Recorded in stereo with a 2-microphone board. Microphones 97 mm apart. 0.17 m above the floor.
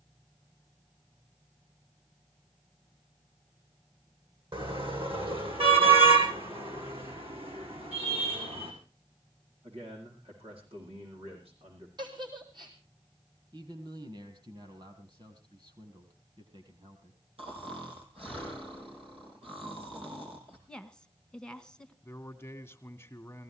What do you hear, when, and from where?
4.5 s a car horn: 65° right (ahead or behind), 4.5 m; by 8.7 s 80° right, 7 m
9.6 s a man speaking: 80° right, 10 m
12.0 s a giggle: 50° right (ahead or behind), 3.5 m
13.5 s a man speaking: 55° right (ahead or behind), 4.5 m
17.4 s snoring: 75° right (ahead or behind), 6 m
20.7 s a woman speaking: 10° left (ahead or behind), 1.3 m
22.0 s a man speaking: 25° left (ahead or behind), 1.6 m